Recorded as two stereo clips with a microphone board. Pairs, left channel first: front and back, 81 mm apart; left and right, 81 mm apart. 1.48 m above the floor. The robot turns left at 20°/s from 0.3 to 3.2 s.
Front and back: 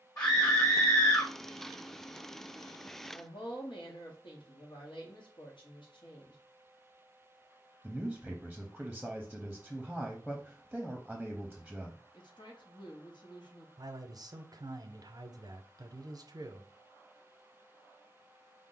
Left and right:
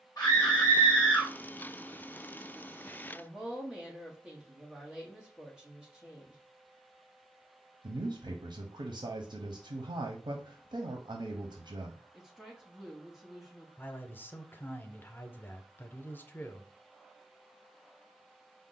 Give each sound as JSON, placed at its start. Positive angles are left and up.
{"t": 0.2, "sound": "a scream", "azimuth_deg": 50, "distance_m": 1.0}
{"t": 3.1, "sound": "a woman speaking", "azimuth_deg": -5, "distance_m": 1.0}
{"t": 7.8, "sound": "a man speaking", "azimuth_deg": -90, "distance_m": 0.6}
{"t": 12.1, "sound": "a woman speaking", "azimuth_deg": -5, "distance_m": 0.9}
{"t": 13.8, "sound": "a man speaking", "azimuth_deg": 155, "distance_m": 0.6}